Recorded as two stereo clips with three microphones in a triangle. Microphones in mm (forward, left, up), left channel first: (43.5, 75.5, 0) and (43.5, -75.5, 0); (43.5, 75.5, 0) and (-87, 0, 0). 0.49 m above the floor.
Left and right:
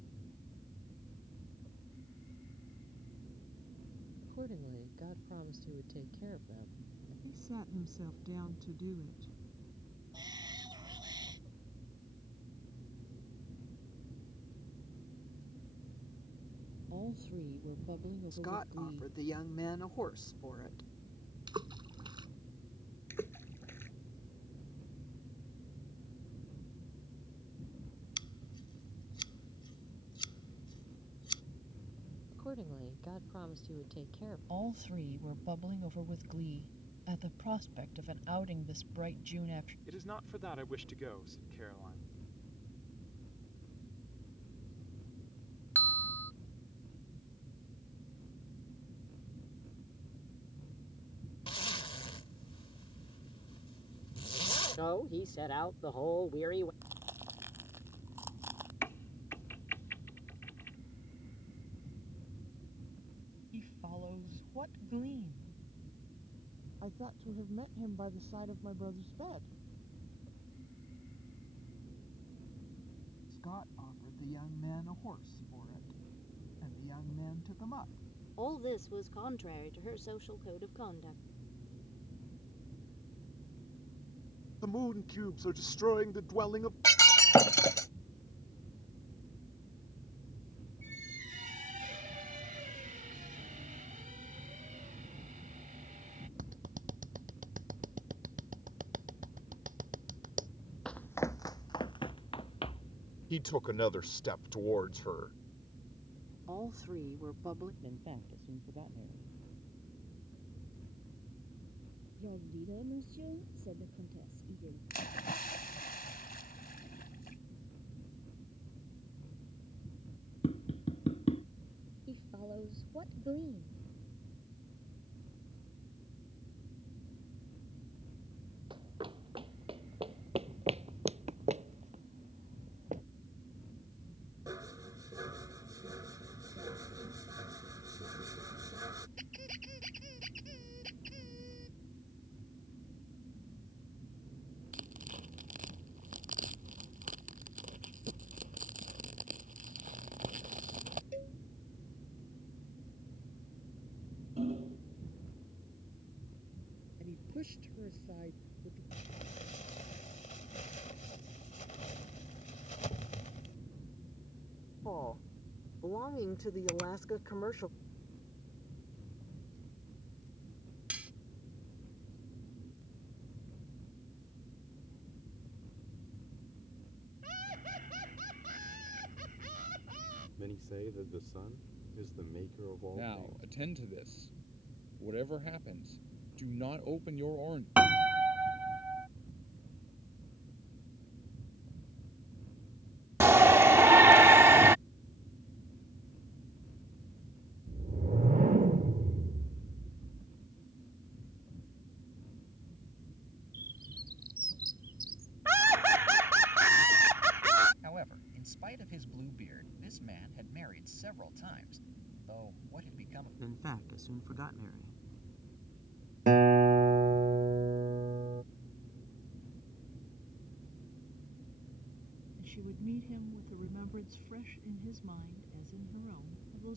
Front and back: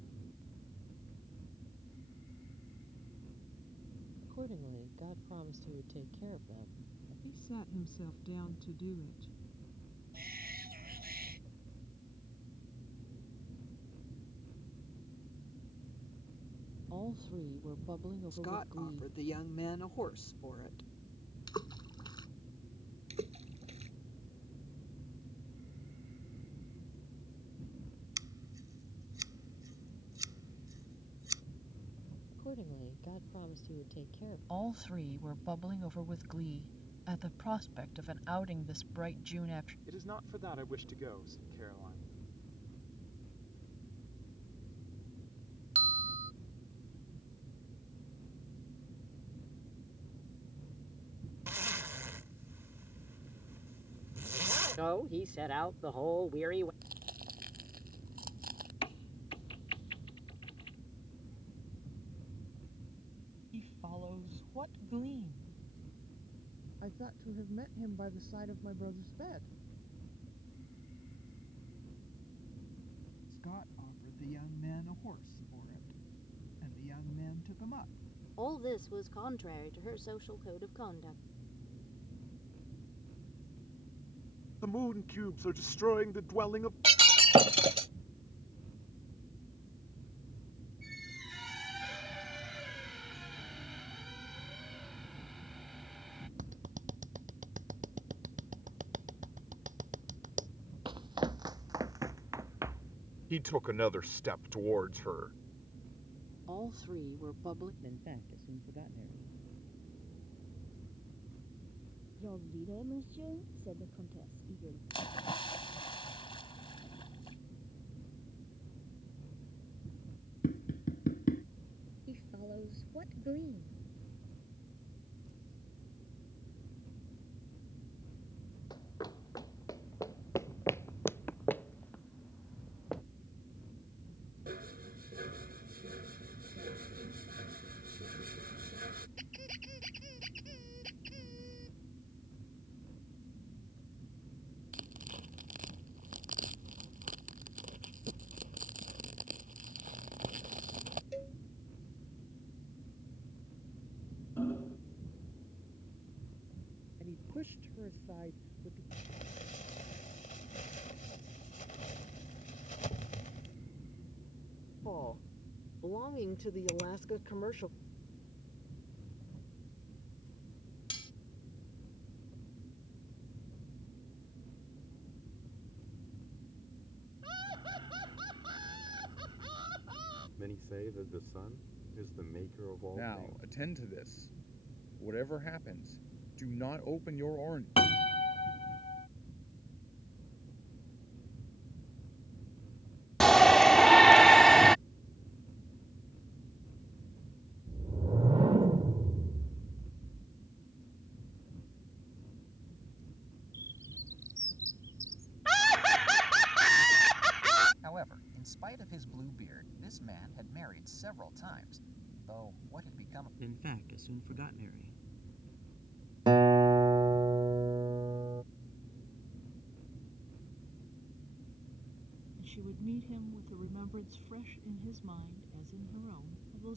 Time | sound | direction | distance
4.2 | a woman speaking | 110° right | ?
7.2 | a woman speaking | 25° right | ?
10.1 | a shout | 150° right | ?
16.9 | a woman speaking | 90° right | ?
18.3 | a woman speaking | 45° left | ?
21.5 | a splash | 30° right | ?
23.1 | a splash | 165° left | ?
28.2 | scissors | 145° left | ?
32.3 | a woman speaking | 5° right | ?
34.5 | a woman speaking | 65° right | ?
39.9 | a man speaking | straight behind | ?
45.8 | a bell | 165° left | ?
51.5 | a zipper | 140° left | ?
54.8 | a man speaking | 135° left | ?
56.8 | crushing | 165° right | ?
58.8 | a crack | 30° left | ?
63.5 | a woman speaking | 110° right | ?
66.8 | a woman speaking | 135° right | ?
73.3 | a woman speaking | 30° left | ?
78.4 | a woman speaking | 75° left | ?
84.6 | a man speaking | 85° left | ?
86.8 | breaking glass | 160° left | ?
90.8 | a squeak | 60° right | ?
96.4 | a clap | 120° right | ?
100.8 | running footsteps | 175° left | ?
103.3 | a man speaking | 135° left | ?
106.5 | a woman speaking | 135° right | ?
107.8 | a man speaking | 135° right | ?
112.2 | a woman speaking | 70° right | ?
114.9 | a splash | 85° left | ?
120.4 | tapping | 45° left | ?
122.1 | a woman speaking | 145° right | ?
128.7 | running footsteps | 30° right | ?
134.5 | dishes clattering | 155° right | ?
139.2 | a squeak | 120° right | ?
144.7 | tearing paper | 120° right | ?
151.1 | a cowbell | 60° right | ?
154.4 | hammering | 45° right | ?
157.0 | a woman speaking | 75° right | ?
158.9 | crumpling | 60° left | ?
164.8 | a woman speaking | 30° left | ?
166.7 | a finger snap | 5° right | ?
170.9 | cutlery clinking | 10° right | ?
177.2 | laughter | 95° right | ?
180.4 | a man speaking | 85° right | ?
182.9 | a man speaking | 40° right | ?
187.8 | a piano | 10° right | ?
193.2 | a shout | 50° right | ?
197.7 | a whoosh | 100° right | ?
203.5 | a bird | 80° right | ?
205.4 | laughter | 55° right | ?
207.8 | a man speaking | 85° right | ?
213.4 | a man speaking | 155° right | ?
216.3 | a guitar | 95° right | ?
222.4 | a woman speaking | 110° right | ?